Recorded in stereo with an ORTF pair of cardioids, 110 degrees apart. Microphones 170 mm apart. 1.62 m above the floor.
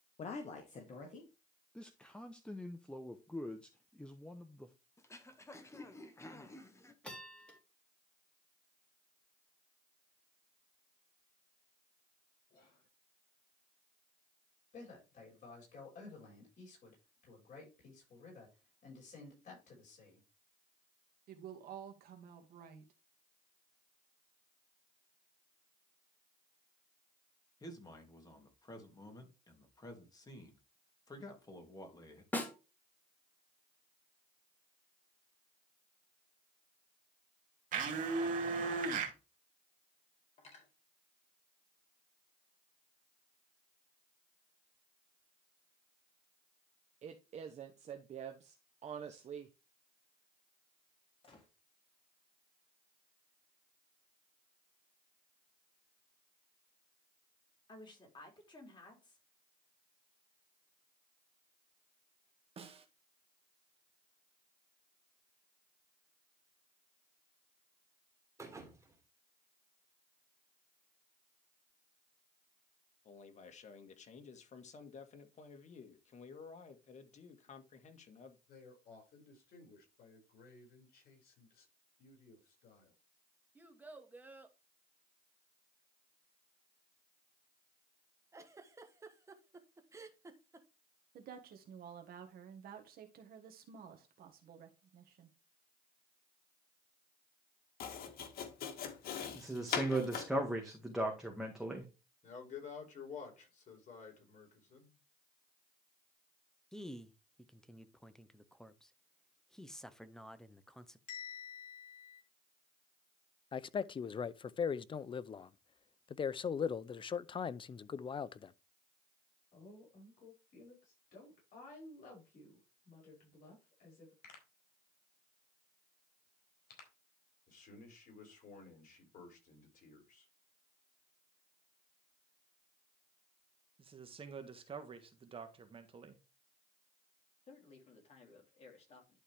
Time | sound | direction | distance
0.2 | a man speaking | 40° left | 1.2 m
1.8 | a man speaking | 5° left | 0.9 m
5.0 | throat clearing | 15° left | 1.2 m
7.0 | a bell | 5° left | 3 m
12.5 | whispering | 65° left | 8 m
14.7 | a man speaking | 45° left | 6.5 m
21.3 | a woman speaking | 65° right | 2 m
27.6 | a man speaking | 20° left | 3 m
32.3 | a snare drum | 10° left | 2 m
37.7 | a blender | 50° right | 2.5 m
40.4 | cutlery clinking | 45° left | 4.5 m
47.0 | a woman speaking | 40° right | 1.0 m
51.2 | a gunshot | 35° left | 3.5 m
57.7 | a woman speaking | 25° left | 4.5 m
62.6 | a snare drum | 35° right | 1.6 m
68.4 | a thud | 20° right | 3 m
73.0 | a man speaking | 45° left | 1.8 m
78.5 | a man speaking | 65° left | 6 m
83.5 | a child speaking | 10° right | 1.9 m
88.3 | a giggle | 20° right | 1.3 m
91.2 | a woman speaking | 60° right | 1.6 m
97.8 | chopping | 65° left | 1.8 m
99.3 | a man speaking | 5° right | 1.9 m
102.2 | a man speaking | 45° left | 5 m
106.7 | a man speaking | 5° left | 1.0 m
111.1 | a bell | 50° left | 3 m
113.5 | a man speaking | 30° left | 0.5 m
119.5 | a woman speaking | 60° left | 5.5 m
124.2 | a pop | 65° left | 4 m
127.5 | a man speaking | 50° left | 5.5 m
133.8 | a man speaking | 35° right | 1.4 m
137.5 | a man speaking | 40° left | 3.5 m